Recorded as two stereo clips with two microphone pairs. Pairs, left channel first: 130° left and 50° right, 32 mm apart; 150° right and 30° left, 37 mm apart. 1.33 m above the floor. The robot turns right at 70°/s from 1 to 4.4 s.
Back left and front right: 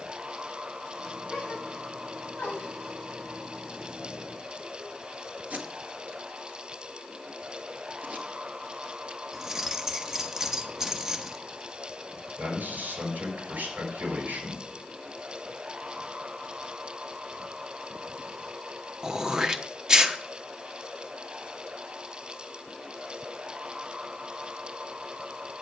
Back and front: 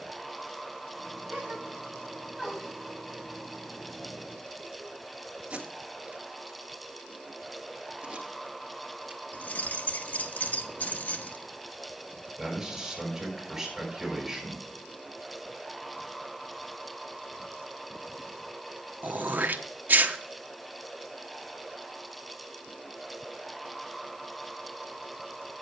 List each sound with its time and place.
1.3 s a gasp: 40° left, 6 m; by 5.6 s 100° right, 6 m
5.5 s tape being pulled: 25° right, 1.9 m
9.3 s keys jangling: 125° right, 1.0 m
12.4 s a man speaking: 55° right, 6 m
19.0 s throat clearing: 15° left, 0.9 m